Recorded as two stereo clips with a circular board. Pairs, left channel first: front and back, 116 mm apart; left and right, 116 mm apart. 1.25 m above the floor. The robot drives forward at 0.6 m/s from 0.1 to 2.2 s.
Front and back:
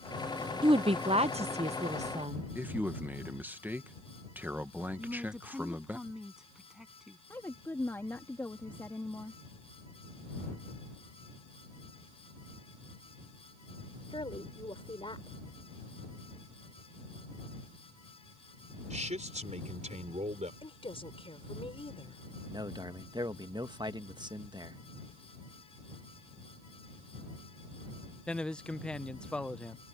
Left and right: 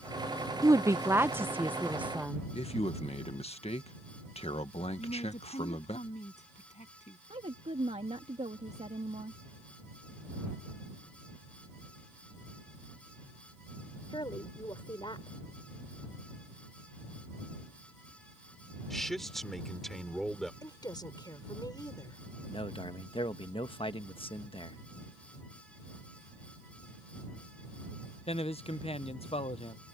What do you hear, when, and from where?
0.6 s a woman speaking: 145° right; by 2.5 s 165° right
2.5 s a man speaking: 105° left
5.0 s a woman speaking: 95° left
7.3 s a woman speaking: 70° right
14.1 s a woman speaking: 45° left
18.9 s a man speaking: straight behind
20.6 s a woman speaking: 35° left
22.5 s a man speaking: 130° left
28.3 s a man speaking: 80° left